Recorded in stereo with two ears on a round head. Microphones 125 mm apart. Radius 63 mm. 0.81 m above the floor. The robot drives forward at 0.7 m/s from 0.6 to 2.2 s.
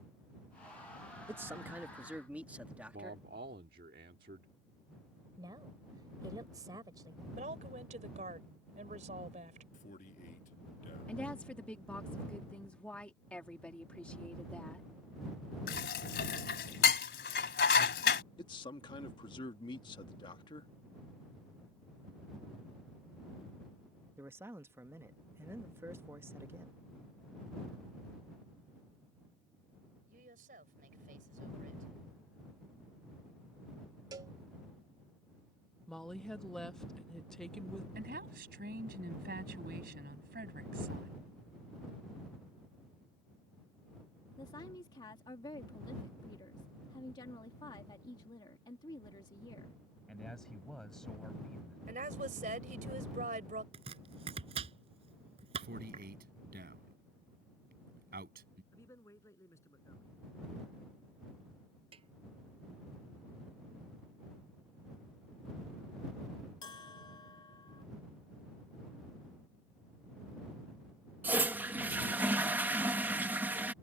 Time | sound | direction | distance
1.3 | a man speaking | 15° right (ahead or behind) | ?
2.9 | a man speaking | 75° right (ahead or behind) | ?
5.4 | a woman speaking | 30° right (ahead or behind) | ?
7.4 | a woman speaking | 50° right (ahead or behind) | ?
9.7 | a man speaking | 55° left (ahead or behind) | ?
11.1 | a woman speaking | 10° left (ahead or behind) | ?
15.7 | dishes clattering | 75° left (ahead or behind) | ?
18.4 | a man speaking | 35° left (ahead or behind) | ?
24.2 | a man speaking | 20° right (ahead or behind) | ?
30.1 | a woman speaking | 70° right (ahead or behind) | ?
34.1 | a cowbell | 30° right (ahead or behind) | ?
35.9 | a woman speaking | 5° left (ahead or behind) | ?
38.0 | a woman speaking | 70° right (ahead or behind) | ?
44.4 | a woman speaking | 30° left (ahead or behind) | ?
50.1 | a man speaking | 5° left (ahead or behind) | ?
51.9 | a woman speaking | 55° right (ahead or behind) | ?
53.7 | chopping | 40° right (ahead or behind) | ?
55.6 | a man speaking | 70° right (ahead or behind) | ?
58.7 | a man speaking | 20° left (ahead or behind) | ?
61.9 | a snare drum | 40° right (ahead or behind) | ?
66.6 | a bell | 35° left (ahead or behind) | ?
71.2 | a toilet flushing | 15° right (ahead or behind) | ?